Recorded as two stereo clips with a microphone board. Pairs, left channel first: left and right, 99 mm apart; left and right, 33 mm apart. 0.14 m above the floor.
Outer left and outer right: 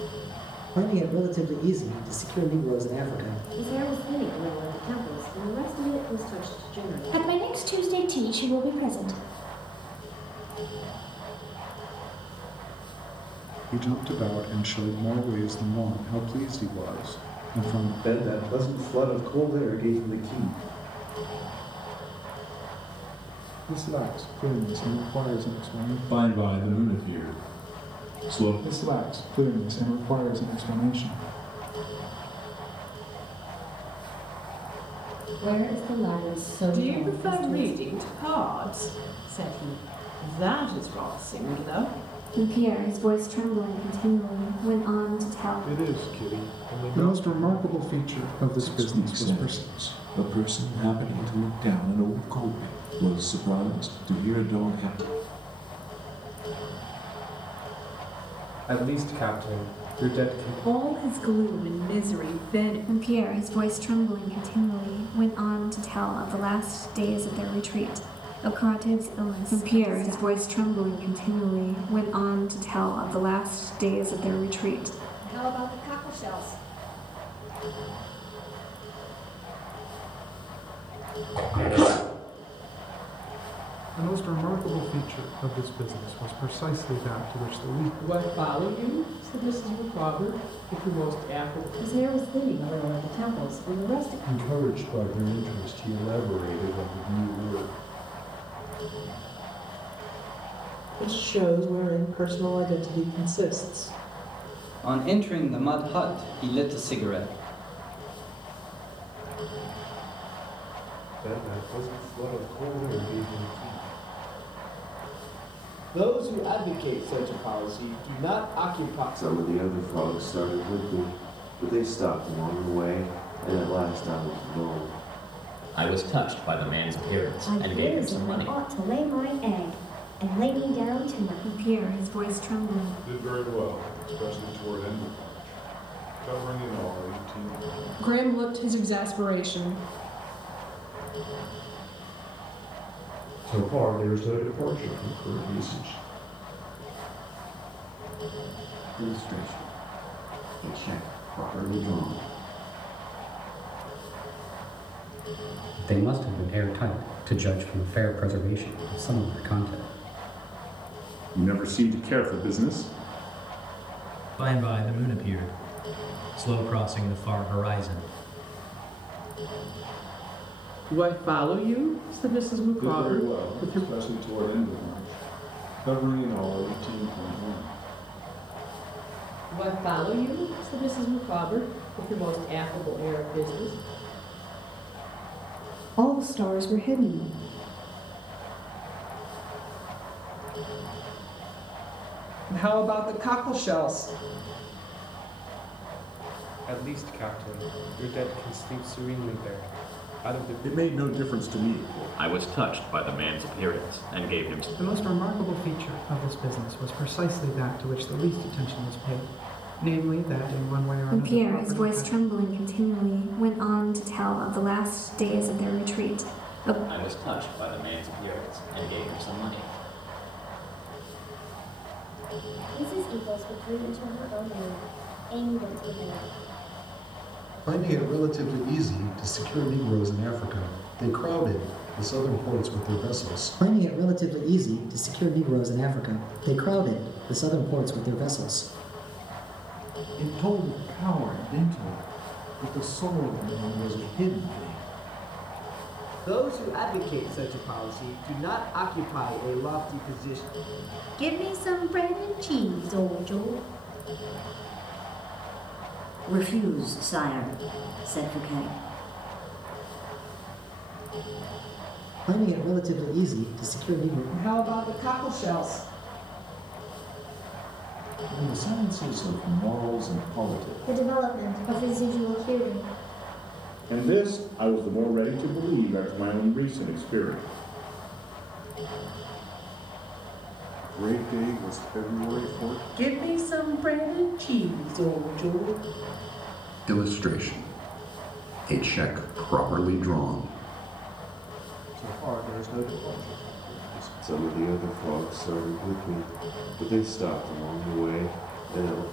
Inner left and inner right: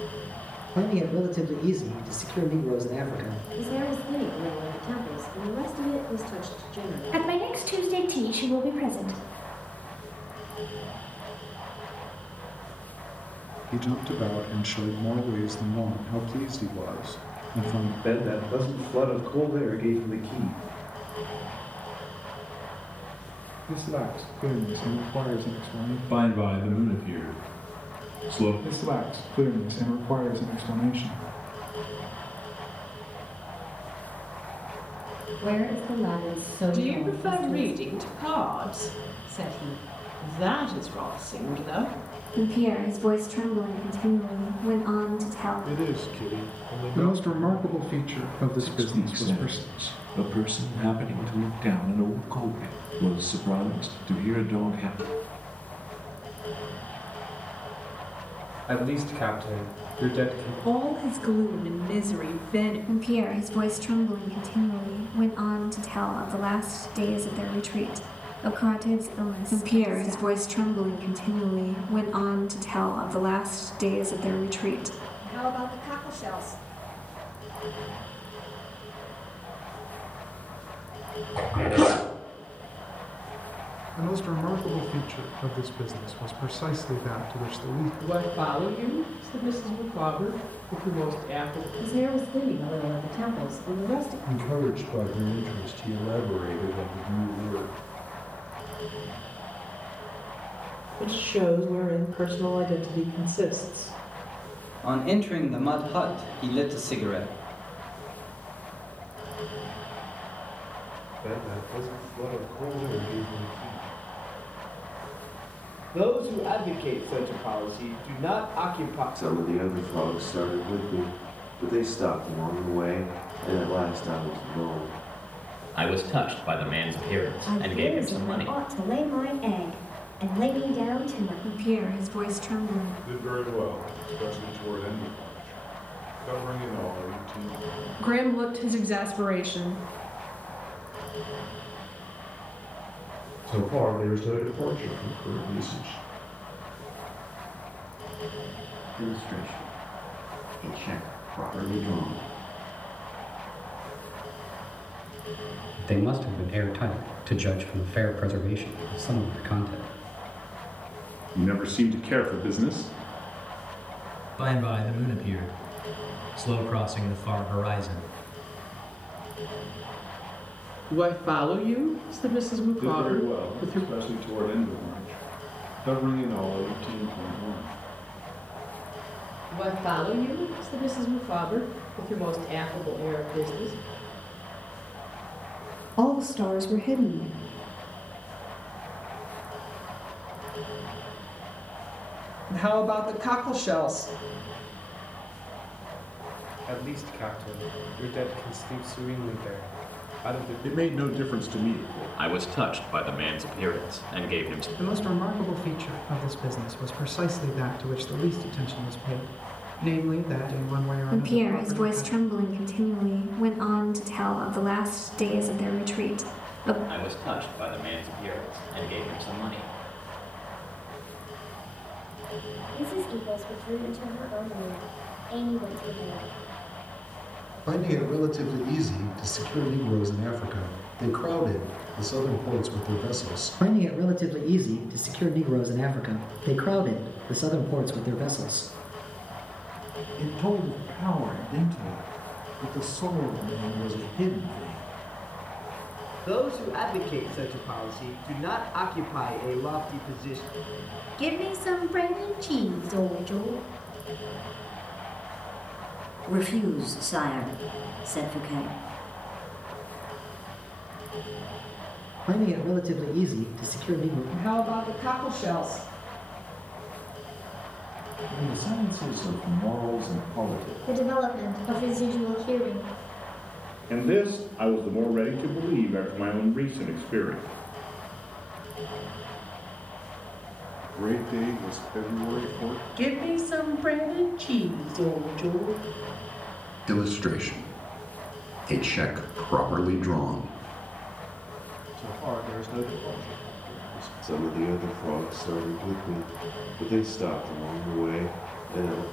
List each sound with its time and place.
0.8 s a man speaking: 30° right (ahead or behind), 2.5 m
3.6 s a woman speaking: 15° left (ahead or behind), 1.5 m
7.1 s a woman speaking: 60° right (ahead or behind), 2 m
13.7 s a man speaking: centre (ahead or behind), 1.5 m
18.0 s a man speaking: 40° right (ahead or behind), 1.9 m
23.7 s a man speaking: 55° right (ahead or behind), 2 m
26.1 s a man speaking: 55° right (ahead or behind), 2.5 m
28.6 s a man speaking: 65° right (ahead or behind), 2.5 m
35.4 s a woman speaking: 55° right (ahead or behind), 2.5 m
36.7 s a woman speaking: 25° right (ahead or behind), 1.3 m
42.4 s a woman speaking: 15° right (ahead or behind), 4 m
45.6 s a man speaking: 20° left (ahead or behind), 1.1 m
47.0 s a man speaking: 45° right (ahead or behind), 1.8 m
48.6 s a man speaking: 50° right (ahead or behind), 2 m
55.0 s a cowbell: 75° right (ahead or behind), 2.5 m
58.7 s a man speaking: 20° right (ahead or behind), 4.5 m
60.6 s a woman speaking: 20° left (ahead or behind), 1.7 m
62.9 s a woman speaking: 5° right (ahead or behind), 1.2 m
69.5 s a woman speaking: 15° right (ahead or behind), 1.4 m
75.2 s a woman speaking: 15° right (ahead or behind), 2.5 m
81.4 s a zipper: 5° right (ahead or behind), 2.5 m
84.0 s a man speaking: 20° left (ahead or behind), 1.1 m
88.0 s a woman speaking: 25° right (ahead or behind), 3 m
91.8 s a woman speaking: 10° right (ahead or behind), 4.5 m
94.2 s a man speaking: 5° left (ahead or behind), 4 m
101.0 s a woman speaking: 55° right (ahead or behind), 2.5 m
104.8 s a man speaking: 5° right (ahead or behind), 3 m
111.2 s a man speaking: 30° right (ahead or behind), 3.5 m
115.9 s a man speaking: 60° right (ahead or behind), 2.5 m
119.2 s a man speaking: 15° right (ahead or behind), 4.5 m
125.8 s a man speaking: 50° right (ahead or behind), 2.5 m
127.5 s a woman speaking: 10° left (ahead or behind), 3.5 m
131.4 s a woman speaking: 20° right (ahead or behind), 1.2 m
133.1 s a man speaking: centre (ahead or behind), 4 m
138.0 s a woman speaking: 60° right (ahead or behind), 2 m
143.5 s a man speaking: 10° left (ahead or behind), 2.5 m
149.0 s a man speaking: 50° right (ahead or behind), 3 m
155.8 s a man speaking: 25° right (ahead or behind), 2 m
161.3 s a man speaking: 35° right (ahead or behind), 1.5 m
164.4 s a man speaking: 5° right (ahead or behind), 2 m
170.9 s a woman speaking: 20° right (ahead or behind), 1.5 m
172.8 s a man speaking: 50° right (ahead or behind), 2.5 m
179.5 s a woman speaking: 20° right (ahead or behind), 2.5 m
186.0 s a woman speaking: 15° right (ahead or behind), 2.5 m
192.5 s a woman speaking: 10° right (ahead or behind), 1.2 m
196.7 s a man speaking: 5° right (ahead or behind), 2.5 m
200.6 s a man speaking: 35° right (ahead or behind), 1.2 m
202.2 s a man speaking: 15° right (ahead or behind), 1.0 m
204.8 s a man speaking: 20° left (ahead or behind), 1.5 m
211.1 s a woman speaking: 25° right (ahead or behind), 1.7 m
216.9 s a man speaking: 45° right (ahead or behind), 3 m
222.7 s a woman speaking: 5° right (ahead or behind), 4 m
227.7 s a man speaking: 5° left (ahead or behind), 1.8 m
233.6 s a man speaking: 45° right (ahead or behind), 1.5 m
240.2 s a man speaking: 15° right (ahead or behind), 3.5 m
246.3 s a man speaking: 30° left (ahead or behind), 1.2 m
251.2 s a woman speaking: 5° right (ahead or behind), 1.4 m
256.3 s a woman speaking: 10° right (ahead or behind), 1.7 m
262.3 s a man speaking: 45° right (ahead or behind), 1.7 m
264.3 s a woman speaking: 25° left (ahead or behind), 3 m
268.3 s a man speaking: 65° right (ahead or behind), 3 m
270.9 s a woman speaking: 20° left (ahead or behind), 4 m
273.9 s a man speaking: 50° right (ahead or behind), 2 m
280.8 s a man speaking: 35° right (ahead or behind), 1.6 m
283.0 s a woman speaking: 25° right (ahead or behind), 2 m
286.9 s a man speaking: 20° right (ahead or behind), 1.6 m
292.0 s a man speaking: 30° right (ahead or behind), 4 m
294.2 s a man speaking: 25° left (ahead or behind), 3.5 m